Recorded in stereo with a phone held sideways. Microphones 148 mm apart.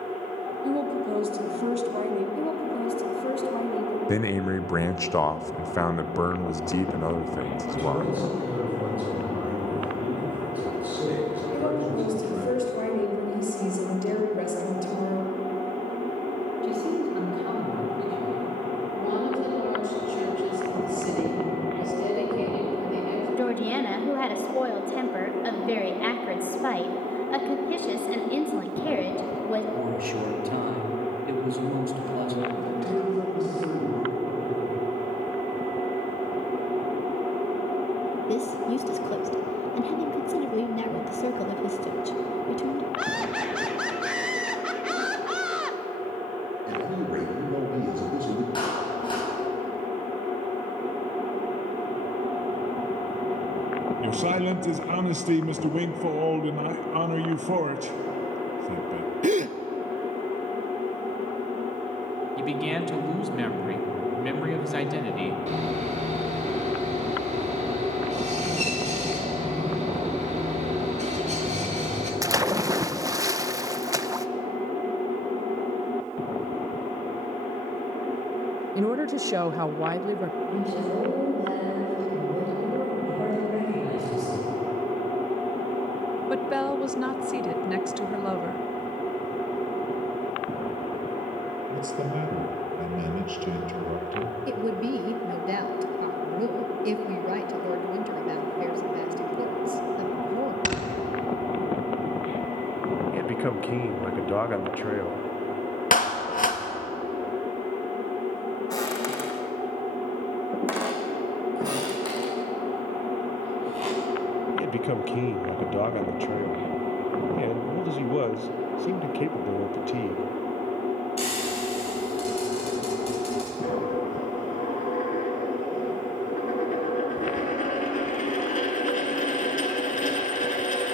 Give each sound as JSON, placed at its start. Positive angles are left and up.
{"t": 0.6, "sound": "a woman speaking", "side_deg": -30, "distance_m": 2.5}
{"t": 2.4, "sound": "a woman speaking", "side_deg": 40, "distance_m": 2.5}
{"t": 4.1, "sound": "a man speaking", "side_deg": 20, "distance_m": 0.7}
{"t": 7.7, "sound": "a man speaking", "side_deg": -10, "distance_m": 6.5}
{"t": 11.5, "sound": "a woman speaking", "side_deg": 65, "distance_m": 4.5}
{"t": 16.6, "sound": "a man speaking", "side_deg": -40, "distance_m": 3.0}
{"t": 18.9, "sound": "a woman speaking", "side_deg": 60, "distance_m": 4.5}
{"t": 23.4, "sound": "a woman speaking", "side_deg": 10, "distance_m": 2.0}
{"t": 29.7, "sound": "a man speaking", "side_deg": -80, "distance_m": 2.5}
{"t": 32.5, "sound": "a man speaking", "side_deg": 0, "distance_m": 5.0}
{"t": 38.3, "sound": "a woman speaking", "side_deg": 45, "distance_m": 0.8}
{"t": 43.0, "sound": "laughter", "side_deg": -5, "distance_m": 1.7}
{"t": 46.7, "sound": "a man speaking", "side_deg": -70, "distance_m": 2.0}
{"t": 48.5, "sound": "a clap", "side_deg": 35, "distance_m": 8.5}
{"t": 54.0, "sound": "a man speaking", "side_deg": -55, "distance_m": 0.7}
{"t": 59.2, "sound": "a gasp", "side_deg": -55, "distance_m": 0.6}
{"t": 62.4, "sound": "a man speaking", "side_deg": 0, "distance_m": 2.0}
{"t": 65.5, "sound": "sawing", "side_deg": -50, "distance_m": 3.0}
{"t": 72.2, "sound": "a splash", "side_deg": -25, "distance_m": 0.7}
{"t": 78.8, "sound": "a woman speaking", "side_deg": -25, "distance_m": 0.6}
{"t": 80.4, "sound": "a woman speaking", "side_deg": -55, "distance_m": 6.0}
{"t": 83.0, "sound": "a man speaking", "side_deg": -5, "distance_m": 7.0}
{"t": 86.3, "sound": "a woman speaking", "side_deg": -5, "distance_m": 0.6}
{"t": 91.7, "sound": "a man speaking", "side_deg": -65, "distance_m": 1.2}
{"t": 94.5, "sound": "a woman speaking", "side_deg": -70, "distance_m": 1.5}
{"t": 100.7, "sound": "snoring", "side_deg": -60, "distance_m": 1.7}
{"t": 103.1, "sound": "a man speaking", "side_deg": 10, "distance_m": 0.9}
{"t": 105.9, "sound": "a clap", "side_deg": 65, "distance_m": 1.9}
{"t": 108.7, "sound": "footsteps", "side_deg": 25, "distance_m": 4.0}
{"t": 114.5, "sound": "a man speaking", "side_deg": 50, "distance_m": 0.8}
{"t": 121.2, "sound": "frying", "side_deg": 45, "distance_m": 8.5}
{"t": 123.6, "sound": "a dropped coin", "side_deg": 60, "distance_m": 3.0}